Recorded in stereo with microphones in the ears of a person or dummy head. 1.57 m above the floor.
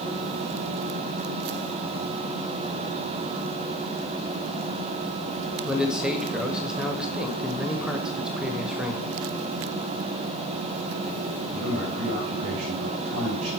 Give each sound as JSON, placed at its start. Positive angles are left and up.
{"t": 5.7, "sound": "a man speaking", "side_deg": -5, "distance_m": 0.7}
{"t": 11.5, "sound": "a man speaking", "side_deg": -80, "distance_m": 2.5}